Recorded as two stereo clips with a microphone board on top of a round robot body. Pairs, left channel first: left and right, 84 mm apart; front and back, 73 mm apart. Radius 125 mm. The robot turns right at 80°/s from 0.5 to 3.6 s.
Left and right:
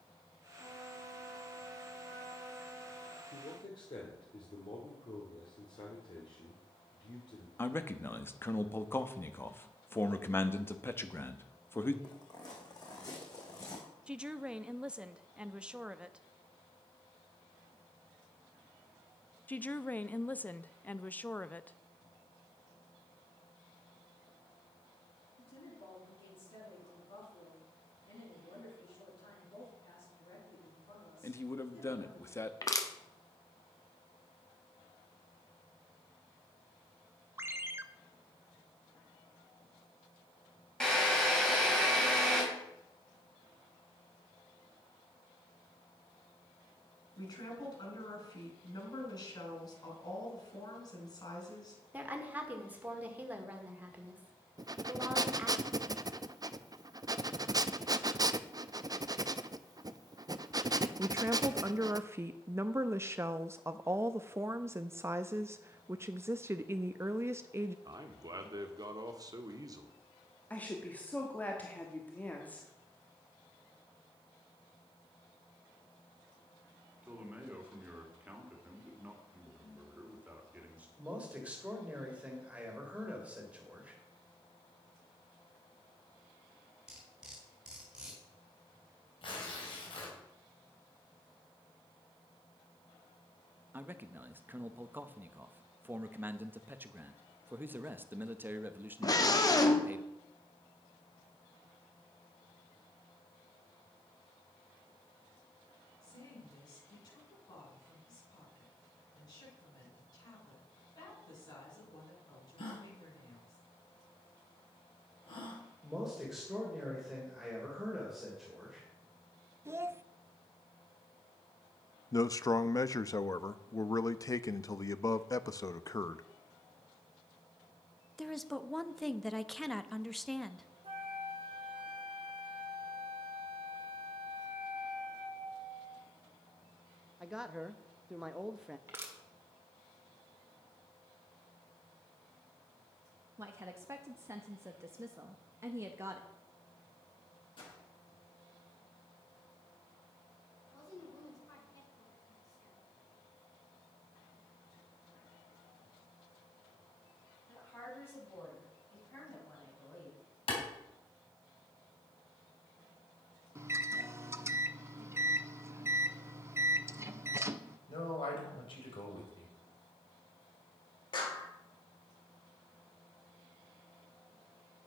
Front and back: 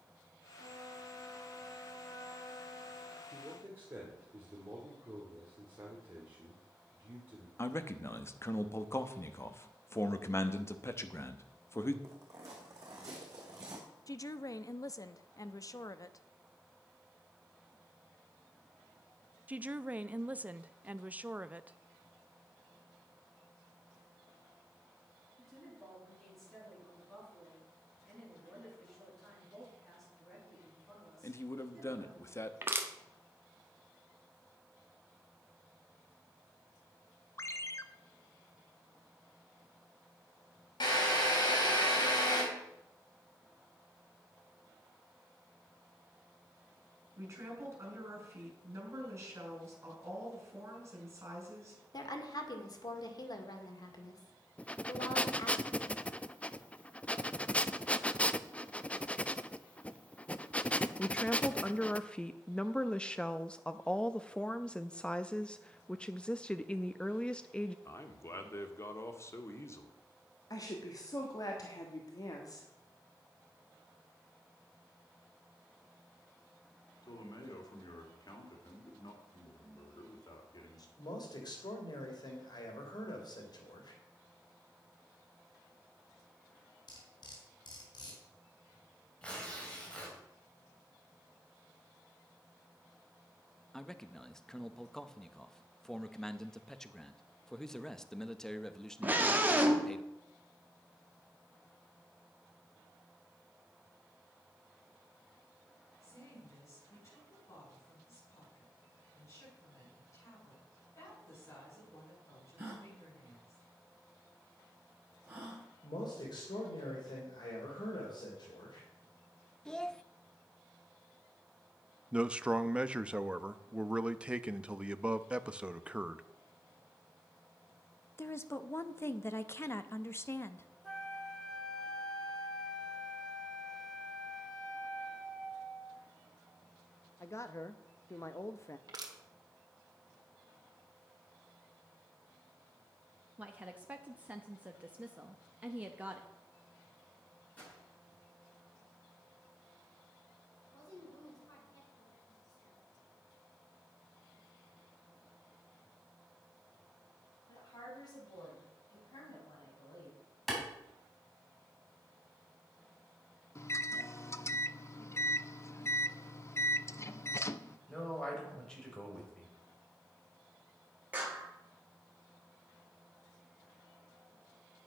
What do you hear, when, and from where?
0.6 s a trumpet: 170° left, 7 m; by 3.2 s 25° left, 7 m
3.3 s a man speaking: 95° left, 1.9 m; by 7.5 s 115° left, 1.9 m
7.6 s a man speaking: 35° left, 1.1 m
12.0 s footsteps: 130° left, 3 m; by 13.9 s 140° left, 3.5 m
14.1 s a woman speaking: 15° right, 0.8 m
19.5 s a woman speaking: 140° left, 0.6 m
25.4 s a woman speaking: 90° left, 7 m
31.2 s a man speaking: 40° left, 1.0 m
32.6 s crushing: 125° left, 1.4 m
37.4 s a ringtone: 35° right, 0.8 m
40.8 s a drill: 10° left, 5.5 m
47.2 s a woman speaking: 125° left, 5 m
51.9 s a woman speaking: 20° right, 2 m
54.6 s breathing: 70° right, 0.7 m
61.0 s a woman speaking: 65° right, 0.6 m
67.8 s a man speaking: 50° right, 1.5 m
70.5 s a woman speaking: 20° left, 1.6 m
77.0 s a man speaking: 20° right, 2.5 m
81.0 s a man speaking: 15° right, 3 m
86.9 s cutlery clinking: 10° right, 4 m
89.2 s tearing paper: 75° left, 4 m
93.7 s a man speaking: 75° right, 0.9 m
99.0 s a scream: 120° left, 2 m
106.0 s a woman speaking: 50° left, 8 m
112.6 s a gasp: 110° left, 3.5 m
115.8 s a man speaking: 5° right, 3 m
119.7 s a child speaking: 70° right, 0.6 m
122.1 s a man speaking: 110° left, 0.6 m
128.2 s a woman speaking: 5° left, 0.8 m
130.8 s a flute: 80° right, 1.6 m
137.2 s a man speaking: 10° right, 0.7 m
138.9 s crushing: 150° right, 1.8 m
143.4 s a woman speaking: 125° right, 1.1 m
147.6 s a gunshot: 70° left, 7.5 m
150.7 s a woman speaking: 40° left, 7 m
157.5 s a woman speaking: 25° left, 5.5 m
160.5 s a clap: 90° left, 3.5 m
163.6 s a microwave: 40° right, 0.7 m
167.9 s a man speaking: 80° left, 4 m
171.1 s a clap: 115° left, 3.5 m